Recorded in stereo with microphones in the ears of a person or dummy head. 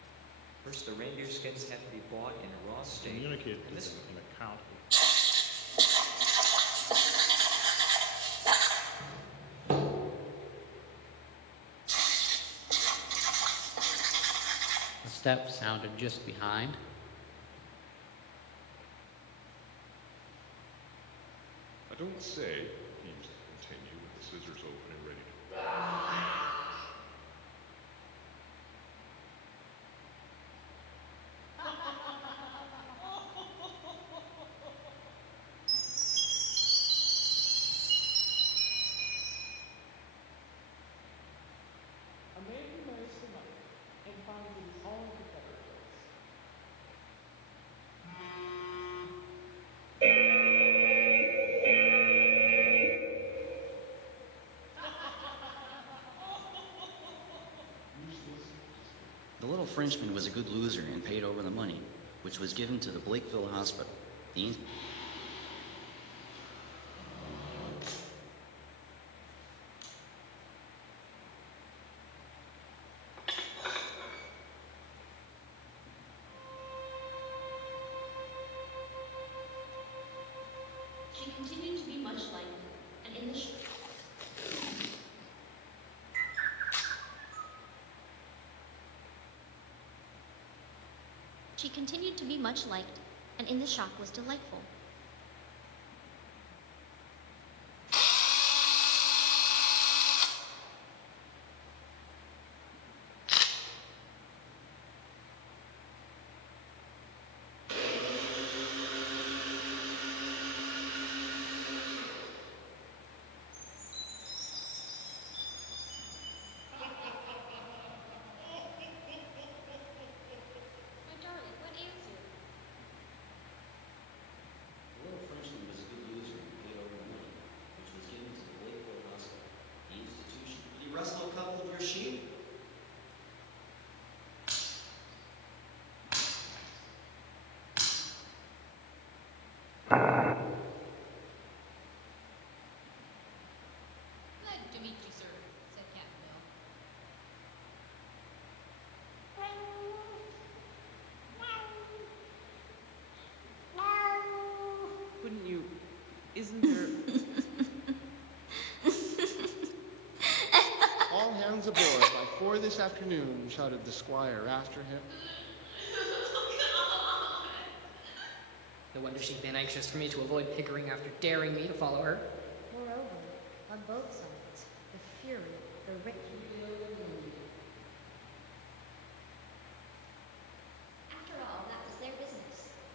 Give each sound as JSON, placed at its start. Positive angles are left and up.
{"t": 0.7, "sound": "a man speaking", "side_deg": -45, "distance_m": 1.1}
{"t": 2.9, "sound": "a man speaking", "side_deg": 65, "distance_m": 0.6}
{"t": 4.9, "sound": "writing", "side_deg": -25, "distance_m": 0.9}
{"t": 9.0, "sound": "a doorbell", "side_deg": -40, "distance_m": 1.3}
{"t": 11.9, "sound": "writing", "side_deg": -65, "distance_m": 0.8}
{"t": 15.0, "sound": "a man speaking", "side_deg": 40, "distance_m": 0.6}
{"t": 21.9, "sound": "a man speaking", "side_deg": -40, "distance_m": 0.9}
{"t": 25.5, "sound": "a scream", "side_deg": 0, "distance_m": 4.5}
{"t": 31.6, "sound": "laughter", "side_deg": 20, "distance_m": 1.1}
{"t": 35.7, "sound": "a chime", "side_deg": -65, "distance_m": 4.0}
{"t": 42.4, "sound": "a woman speaking", "side_deg": 30, "distance_m": 0.9}
{"t": 48.0, "sound": "a phone buzzing", "side_deg": 30, "distance_m": 1.2}
{"t": 50.0, "sound": "an alarm", "side_deg": -25, "distance_m": 0.7}
{"t": 54.8, "sound": "laughter", "side_deg": -15, "distance_m": 3.0}
{"t": 57.9, "sound": "a man speaking", "side_deg": 40, "distance_m": 2.0}
{"t": 59.4, "sound": "a man speaking", "side_deg": -65, "distance_m": 0.6}
{"t": 64.7, "sound": "singing", "side_deg": 35, "distance_m": 2.5}
{"t": 67.8, "sound": "a camera shutter", "side_deg": 15, "distance_m": 1.6}
{"t": 73.2, "sound": "dishes clattering", "side_deg": 0, "distance_m": 0.8}
{"t": 76.3, "sound": "a violin", "side_deg": -15, "distance_m": 1.0}
{"t": 81.1, "sound": "a woman speaking", "side_deg": -5, "distance_m": 4.5}
{"t": 83.6, "sound": "tape being pulled", "side_deg": 10, "distance_m": 0.6}
{"t": 86.1, "sound": "a bird", "side_deg": -35, "distance_m": 0.6}
{"t": 91.6, "sound": "a woman speaking", "side_deg": -70, "distance_m": 0.6}
{"t": 97.9, "sound": "a drill", "side_deg": 45, "distance_m": 0.7}
{"t": 103.3, "sound": "a camera shutter", "side_deg": 50, "distance_m": 0.7}
{"t": 107.7, "sound": "a blender", "side_deg": -75, "distance_m": 2.5}
{"t": 113.5, "sound": "a chime", "side_deg": -10, "distance_m": 4.5}
{"t": 116.7, "sound": "laughter", "side_deg": -40, "distance_m": 3.0}
{"t": 121.1, "sound": "a woman speaking", "side_deg": 30, "distance_m": 1.7}
{"t": 124.9, "sound": "a man speaking", "side_deg": 40, "distance_m": 1.9}
{"t": 130.7, "sound": "a man speaking", "side_deg": -80, "distance_m": 3.0}
{"t": 134.5, "sound": "breaking glass", "side_deg": -10, "distance_m": 1.6}
{"t": 139.9, "sound": "boiling", "side_deg": -5, "distance_m": 0.6}
{"t": 144.4, "sound": "a woman speaking", "side_deg": -85, "distance_m": 1.3}
{"t": 149.4, "sound": "a cat meowing", "side_deg": 30, "distance_m": 0.9}
{"t": 155.2, "sound": "a woman speaking", "side_deg": -50, "distance_m": 0.6}
{"t": 156.6, "sound": "a giggle", "side_deg": -60, "distance_m": 0.6}
{"t": 161.1, "sound": "a man speaking", "side_deg": -60, "distance_m": 0.5}
{"t": 165.1, "sound": "crying", "side_deg": -80, "distance_m": 3.0}
{"t": 168.9, "sound": "a man speaking", "side_deg": -55, "distance_m": 0.8}
{"t": 172.7, "sound": "a woman speaking", "side_deg": -45, "distance_m": 1.1}
{"t": 176.2, "sound": "a woman speaking", "side_deg": -80, "distance_m": 3.5}
{"t": 181.1, "sound": "a woman speaking", "side_deg": -40, "distance_m": 2.5}